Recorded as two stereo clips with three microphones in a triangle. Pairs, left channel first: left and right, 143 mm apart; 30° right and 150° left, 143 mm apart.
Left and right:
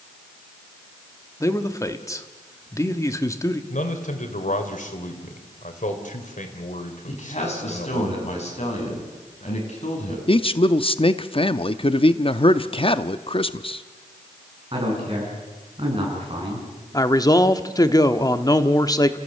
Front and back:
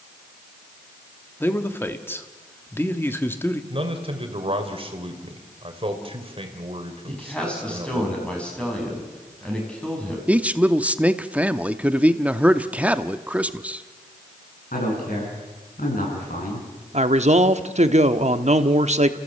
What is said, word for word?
They were the Fates, deities whose duty... None attempted to rise or salute me. I felt too faint and weary to... He cast a stone at my stallion, and it killed him. Each little snake family could have eaten a herd of cattle at Christmas. I don't care. I'm not refined. I resolved to go on no more sacred...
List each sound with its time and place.
1.4 s a man speaking: 35° left, 1.3 m
3.7 s a man speaking: 105° left, 2.5 m
7.1 s a man speaking: 50° left, 5.5 m
10.3 s a man speaking: 75° left, 0.7 m
14.7 s a man speaking: 40° right, 8 m
16.9 s a man speaking: 145° left, 1.0 m